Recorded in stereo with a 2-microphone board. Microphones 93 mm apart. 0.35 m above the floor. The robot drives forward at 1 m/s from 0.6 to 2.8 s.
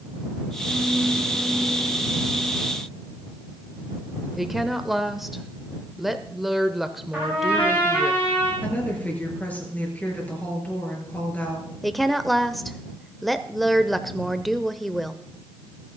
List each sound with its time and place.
4.4 s a woman speaking: centre (ahead or behind), 0.9 m
7.1 s a trumpet: 15° right (ahead or behind), 9.5 m
8.6 s a woman speaking: 20° left (ahead or behind), 5 m
11.8 s a woman speaking: centre (ahead or behind), 0.9 m